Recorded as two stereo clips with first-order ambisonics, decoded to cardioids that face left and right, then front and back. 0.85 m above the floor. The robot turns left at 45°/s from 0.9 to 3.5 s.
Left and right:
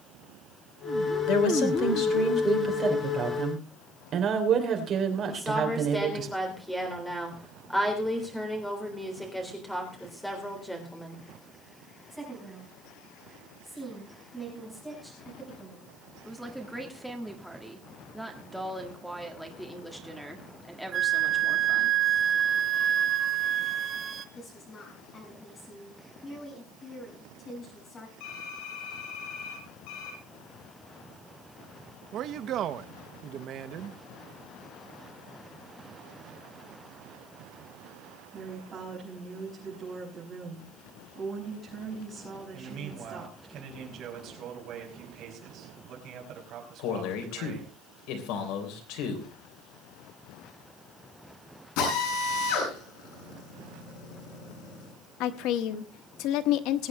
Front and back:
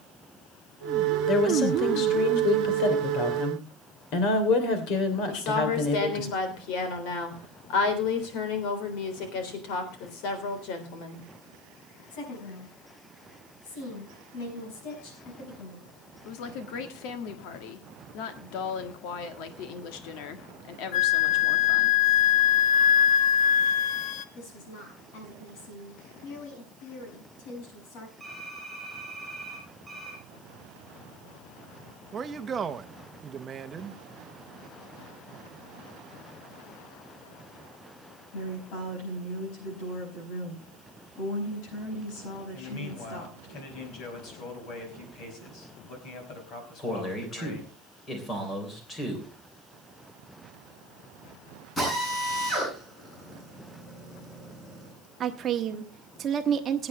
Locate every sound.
1.3 s a woman speaking: 65° left, 3 m; by 6.3 s 35° right, 3 m
5.3 s a woman speaking: 5° left, 3.5 m
12.1 s a woman speaking: straight ahead, 5.5 m
16.2 s a woman speaking: straight ahead, 1.5 m
20.9 s a flute: 25° right, 0.8 m
24.4 s a woman speaking: 25° left, 7 m
28.2 s typing on a keyboard: 95° left, 8 m
32.1 s a man speaking: 120° right, 0.8 m
38.3 s a woman speaking: 20° right, 6 m
42.5 s a man speaking: 40° right, 5 m
46.8 s a man speaking: 70° left, 3.5 m
51.8 s a drill: 75° left, 8 m
55.2 s a woman speaking: 120° left, 1.1 m